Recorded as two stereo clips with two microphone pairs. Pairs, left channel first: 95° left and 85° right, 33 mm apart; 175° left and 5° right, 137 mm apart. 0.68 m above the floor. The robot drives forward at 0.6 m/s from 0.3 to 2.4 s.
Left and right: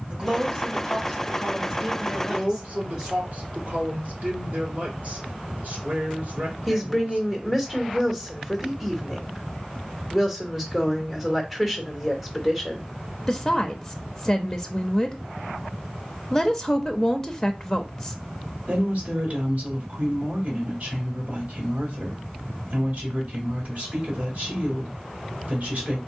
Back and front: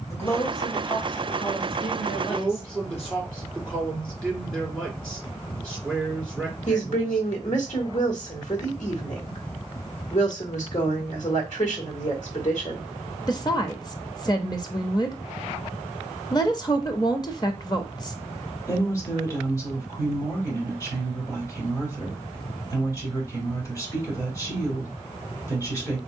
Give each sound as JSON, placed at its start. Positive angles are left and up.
{"t": 0.1, "sound": "a man speaking", "azimuth_deg": -120, "distance_m": 1.6}
{"t": 2.1, "sound": "a man speaking", "azimuth_deg": -100, "distance_m": 2.5}
{"t": 6.7, "sound": "a woman speaking", "azimuth_deg": -165, "distance_m": 1.6}
{"t": 13.3, "sound": "a woman speaking", "azimuth_deg": 155, "distance_m": 0.6}
{"t": 18.7, "sound": "a woman speaking", "azimuth_deg": -120, "distance_m": 2.0}